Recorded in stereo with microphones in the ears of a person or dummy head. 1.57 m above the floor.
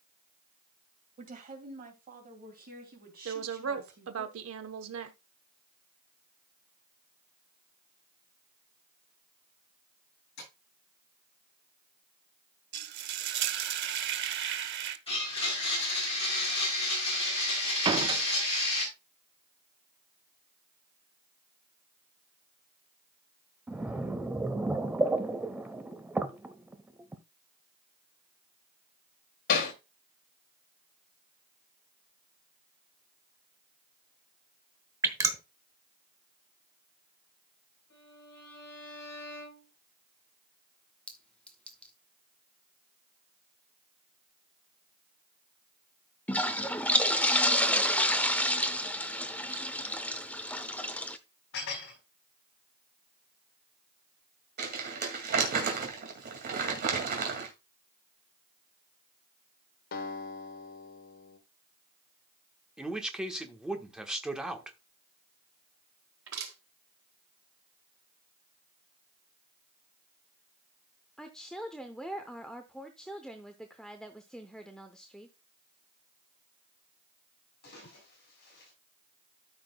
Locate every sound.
1.2 s a woman speaking: 40° right (ahead or behind), 2.5 m; by 4.2 s 50° right (ahead or behind), 4 m
3.2 s a woman speaking: 80° right, 1.0 m
10.4 s tapping: 65° left (ahead or behind), 8.5 m
12.7 s frying: 60° right (ahead or behind), 0.8 m
15.1 s a blender: 35° left (ahead or behind), 5 m
17.9 s a door slam: 25° right (ahead or behind), 0.7 m
23.7 s a splash: 5° right (ahead or behind), 0.9 m
29.5 s hammering: 60° left (ahead or behind), 1.7 m
35.0 s dripping: 15° right (ahead or behind), 0.9 m
37.9 s a violin: 60° left (ahead or behind), 8.5 m
41.1 s a clink: 10° left (ahead or behind), 1.0 m
46.3 s a toilet flushing: 10° left (ahead or behind), 0.6 m
51.5 s dishes clattering: 70° left (ahead or behind), 4 m
54.6 s crumpling: 50° right (ahead or behind), 2 m
59.9 s a guitar: 65° left (ahead or behind), 1.5 m
62.8 s a man speaking: centre (ahead or behind), 1.2 m
66.3 s crushing: 75° right (ahead or behind), 4.5 m
71.2 s a woman speaking: 5° left (ahead or behind), 0.7 m
77.6 s a splash: 55° left (ahead or behind), 7.5 m